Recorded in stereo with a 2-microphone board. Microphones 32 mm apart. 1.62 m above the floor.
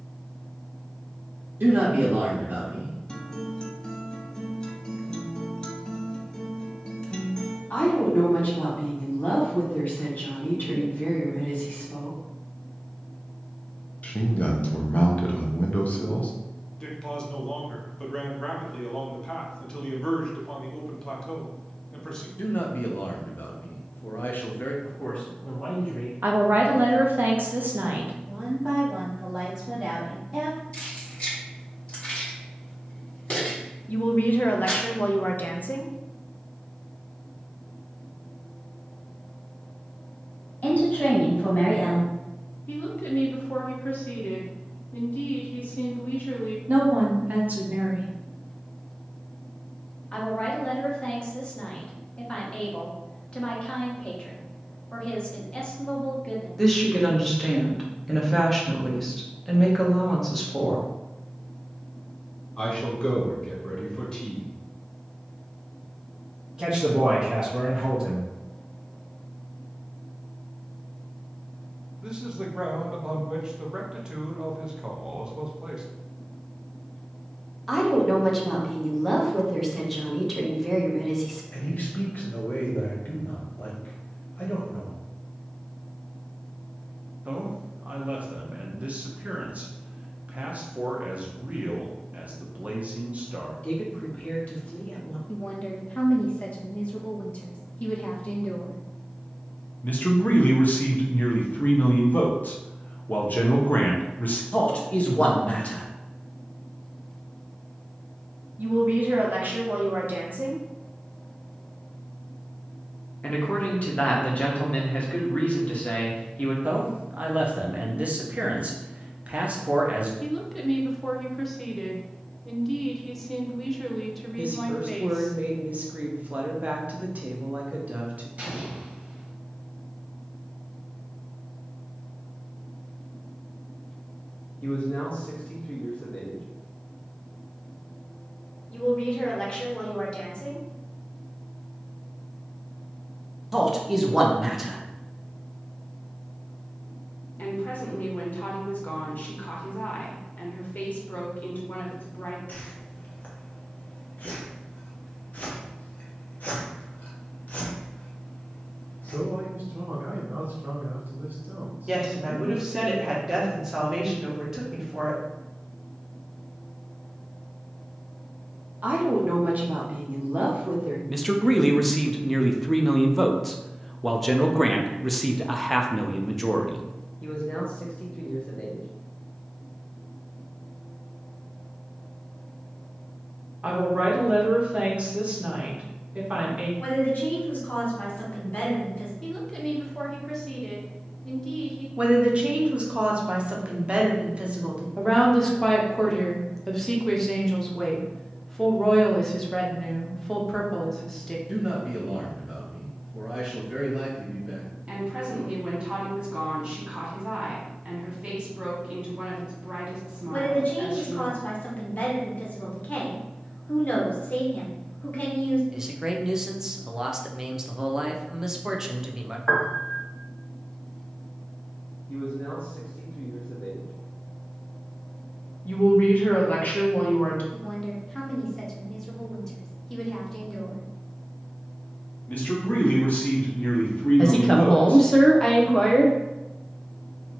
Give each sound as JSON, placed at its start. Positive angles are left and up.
{"t": 1.6, "sound": "a man speaking", "side_deg": -80, "distance_m": 1.1}
{"t": 3.1, "sound": "a guitar", "side_deg": 25, "distance_m": 0.6}
{"t": 7.7, "sound": "a woman speaking", "side_deg": 65, "distance_m": 1.5}
{"t": 14.0, "sound": "a man speaking", "side_deg": 55, "distance_m": 0.7}
{"t": 16.8, "sound": "a man speaking", "side_deg": 25, "distance_m": 0.8}
{"t": 22.4, "sound": "a man speaking", "side_deg": 85, "distance_m": 0.7}
{"t": 24.8, "sound": "a man speaking", "side_deg": 45, "distance_m": 0.7}
{"t": 26.2, "sound": "a woman speaking", "side_deg": -85, "distance_m": 0.7}
{"t": 28.3, "sound": "a woman speaking", "side_deg": -10, "distance_m": 0.7}
{"t": 30.7, "sound": "keys jangling", "side_deg": 40, "distance_m": 1.7}
{"t": 33.9, "sound": "a woman speaking", "side_deg": 70, "distance_m": 0.6}
{"t": 40.6, "sound": "a woman speaking", "side_deg": 55, "distance_m": 1.7}
{"t": 42.7, "sound": "a woman speaking", "side_deg": 75, "distance_m": 1.0}
{"t": 46.7, "sound": "a woman speaking", "side_deg": -55, "distance_m": 0.9}
{"t": 50.1, "sound": "a woman speaking", "side_deg": 35, "distance_m": 1.0}
{"t": 56.6, "sound": "a woman speaking", "side_deg": 0, "distance_m": 1.0}
{"t": 62.6, "sound": "a man speaking", "side_deg": 25, "distance_m": 1.5}
{"t": 66.6, "sound": "a man speaking", "side_deg": -15, "distance_m": 0.9}
{"t": 72.0, "sound": "a man speaking", "side_deg": -25, "distance_m": 0.8}
{"t": 77.7, "sound": "a woman speaking", "side_deg": 0, "distance_m": 0.9}
{"t": 81.5, "sound": "a man speaking", "side_deg": 70, "distance_m": 1.2}
{"t": 87.2, "sound": "a man speaking", "side_deg": -45, "distance_m": 0.8}
{"t": 93.6, "sound": "a woman speaking", "side_deg": 45, "distance_m": 1.1}
{"t": 95.3, "sound": "a woman speaking", "side_deg": 45, "distance_m": 0.6}
{"t": 99.8, "sound": "a man speaking", "side_deg": 65, "distance_m": 0.7}
{"t": 104.5, "sound": "a man speaking", "side_deg": 50, "distance_m": 0.8}
{"t": 108.6, "sound": "a woman speaking", "side_deg": -75, "distance_m": 0.9}
{"t": 113.2, "sound": "a man speaking", "side_deg": 50, "distance_m": 1.0}
{"t": 116.6, "sound": "a man speaking", "side_deg": -45, "distance_m": 0.8}
{"t": 120.2, "sound": "a woman speaking", "side_deg": 5, "distance_m": 0.6}
{"t": 124.4, "sound": "a woman speaking", "side_deg": -50, "distance_m": 0.7}
{"t": 128.4, "sound": "an explosion", "side_deg": -45, "distance_m": 1.3}
{"t": 134.6, "sound": "a man speaking", "side_deg": 45, "distance_m": 1.0}
{"t": 138.7, "sound": "a woman speaking", "side_deg": 35, "distance_m": 1.3}
{"t": 143.5, "sound": "a man speaking", "side_deg": -5, "distance_m": 0.8}
{"t": 147.4, "sound": "a woman speaking", "side_deg": 65, "distance_m": 1.0}
{"t": 152.5, "sound": "a whoosh", "side_deg": 55, "distance_m": 0.9}
{"t": 159.1, "sound": "a man speaking", "side_deg": -80, "distance_m": 1.2}
{"t": 161.9, "sound": "a woman speaking", "side_deg": -15, "distance_m": 1.2}
{"t": 168.8, "sound": "a woman speaking", "side_deg": -55, "distance_m": 0.8}
{"t": 171.1, "sound": "a man speaking", "side_deg": 5, "distance_m": 0.5}
{"t": 177.2, "sound": "a man speaking", "side_deg": 40, "distance_m": 0.7}
{"t": 183.6, "sound": "a woman speaking", "side_deg": -40, "distance_m": 1.1}
{"t": 186.8, "sound": "a woman speaking", "side_deg": 65, "distance_m": 1.6}
{"t": 189.2, "sound": "a woman speaking", "side_deg": 15, "distance_m": 0.9}
{"t": 192.0, "sound": "a woman speaking", "side_deg": -40, "distance_m": 0.8}
{"t": 195.0, "sound": "a woman speaking", "side_deg": 10, "distance_m": 0.8}
{"t": 201.5, "sound": "a man speaking", "side_deg": -20, "distance_m": 1.6}
{"t": 204.9, "sound": "a woman speaking", "side_deg": -35, "distance_m": 1.5}
{"t": 210.3, "sound": "a woman speaking", "side_deg": 60, "distance_m": 1.1}
{"t": 215.7, "sound": "a man speaking", "side_deg": -15, "distance_m": 0.5}
{"t": 219.5, "sound": "a piano", "side_deg": 20, "distance_m": 0.5}
{"t": 222.1, "sound": "a man speaking", "side_deg": 70, "distance_m": 0.8}
{"t": 225.7, "sound": "a woman speaking", "side_deg": 60, "distance_m": 0.7}
{"t": 227.5, "sound": "a woman speaking", "side_deg": 15, "distance_m": 1.0}
{"t": 232.3, "sound": "a man speaking", "side_deg": 55, "distance_m": 1.1}
{"t": 234.2, "sound": "a woman speaking", "side_deg": 20, "distance_m": 0.6}